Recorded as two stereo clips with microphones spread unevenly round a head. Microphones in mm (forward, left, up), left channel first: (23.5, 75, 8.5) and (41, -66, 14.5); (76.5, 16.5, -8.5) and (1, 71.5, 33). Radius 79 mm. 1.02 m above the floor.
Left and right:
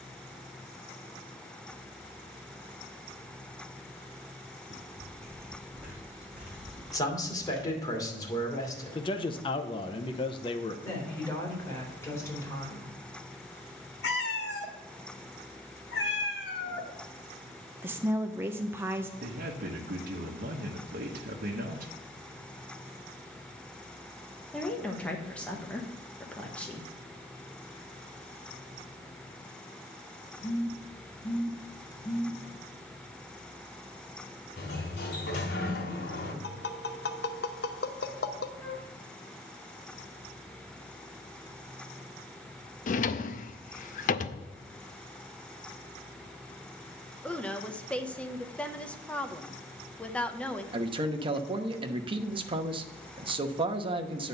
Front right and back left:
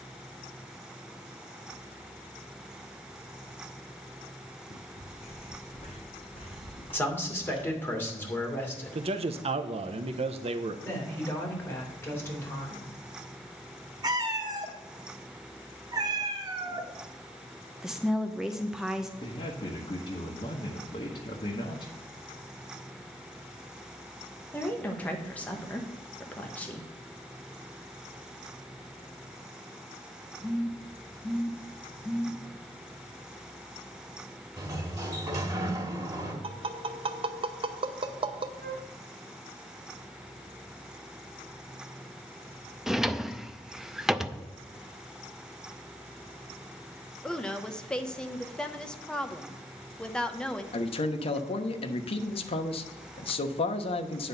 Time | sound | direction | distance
4.7 | footsteps | 15° right | 3.5 m
6.9 | a man speaking | 30° left | 2.5 m
8.9 | a man speaking | 130° left | 0.7 m
10.8 | a woman speaking | 25° left | 4 m
14.0 | a cat meowing | 110° left | 1.2 m
17.8 | a woman speaking | 30° right | 0.5 m
19.2 | a man speaking | 65° right | 1.1 m
24.5 | a woman speaking | 20° left | 1.2 m
30.4 | a phone buzzing | 55° left | 1.3 m
34.6 | a sliding door | 100° left | 2 m
36.4 | tapping | 110° left | 0.8 m
38.6 | a flute | 20° left | 4 m
42.9 | a drawer | 65° left | 0.5 m
47.2 | a woman speaking | 20° left | 0.8 m
50.7 | a man speaking | 30° right | 1.0 m